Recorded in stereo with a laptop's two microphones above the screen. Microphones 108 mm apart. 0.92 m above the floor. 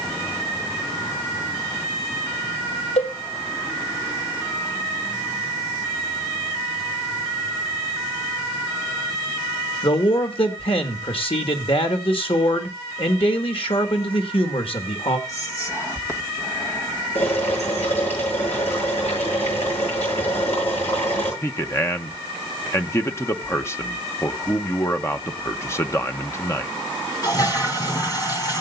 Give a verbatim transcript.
The war of the pen preceded that of the sword, and daily sharpened the humors of the author. Take it, Anne, and give it to the person for whom you are about to purchase a diamond tonight.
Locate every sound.
3.0 s a cowbell: 85° left, 2.5 m
9.8 s a man speaking: 55° left (ahead or behind), 1.9 m
15.3 s whispering: 30° left (ahead or behind), 1.5 m
17.1 s boiling: 80° left, 10 m
21.4 s a man speaking: 25° left (ahead or behind), 0.9 m
27.2 s a toilet flushing: 35° left (ahead or behind), 2.5 m